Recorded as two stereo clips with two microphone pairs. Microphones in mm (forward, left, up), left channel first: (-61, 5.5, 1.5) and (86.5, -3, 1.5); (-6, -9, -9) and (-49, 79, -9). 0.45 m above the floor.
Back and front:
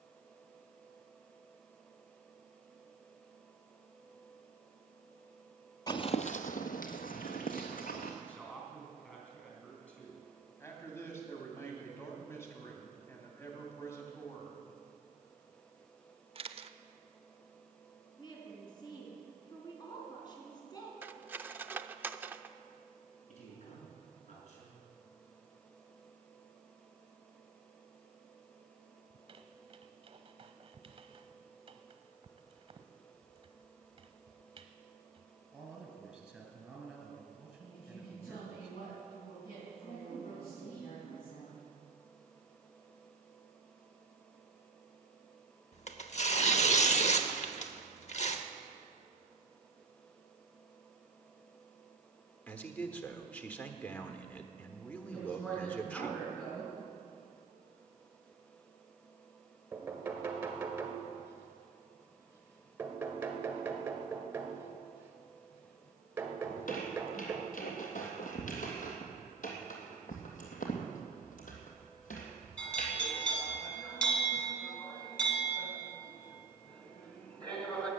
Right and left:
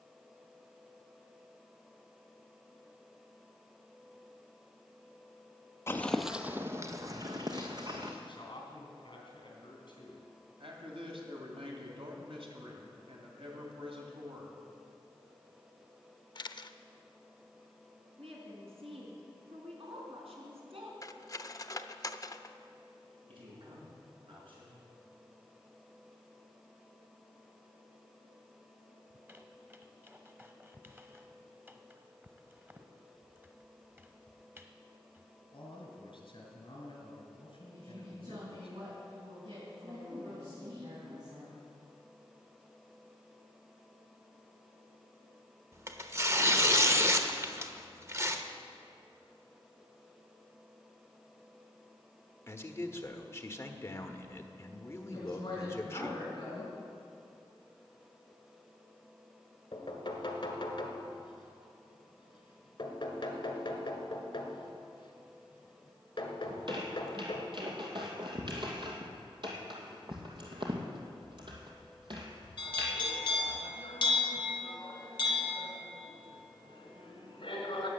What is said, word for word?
Jalapa Woodpecker two. After this, there remained a dark mystery and an ever-present horror. We have been deceived, for we all thought she was dead. You didn't know, I'm sure. All other forces have phenomena of repulsion and of miracles. You can tell me what you will get for your roast meat, mademoiselle. As he did so, she sank down in it and really There's looked as if she... Hour ago.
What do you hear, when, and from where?
5.9 s footsteps: 125° right, 0.6 m; by 8.1 s 155° left, 2 m
8.2 s a man speaking: 100° right, 3.5 m
10.6 s a man speaking: 105° left, 2.5 m
16.4 s a camera shutter: 40° right, 0.5 m
18.2 s a woman speaking: 115° left, 4 m
21.0 s cutlery clinking: 65° right, 0.5 m
23.3 s a man speaking: 140° left, 6 m
29.1 s a squeak: 50° left, 1.0 m
35.5 s a man speaking: 95° right, 2.5 m
37.7 s a woman speaking: 130° left, 4.5 m
39.8 s a woman speaking: 150° left, 3.5 m
45.7 s tearing paper: 160° left, 0.9 m
52.5 s a man speaking: 110° right, 1.0 m
55.1 s a woman speaking: 100° right, 4.5 m
59.7 s knocking: 80° right, 1.6 m
66.5 s a squeak: 150° left, 2 m
72.6 s a bell: 100° right, 2.0 m